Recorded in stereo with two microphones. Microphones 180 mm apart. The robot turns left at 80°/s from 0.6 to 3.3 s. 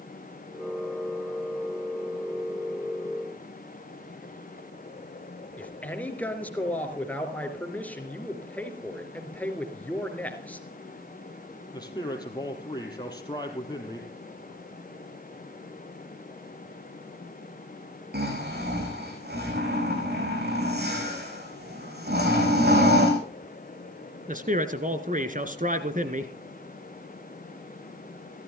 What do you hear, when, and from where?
5.6 s a man speaking: 10° left (ahead or behind), 3.5 m
11.7 s a man speaking: 25° left (ahead or behind), 4 m
18.1 s snoring: 65° right (ahead or behind), 5.5 m
24.3 s a man speaking: 50° right (ahead or behind), 1.9 m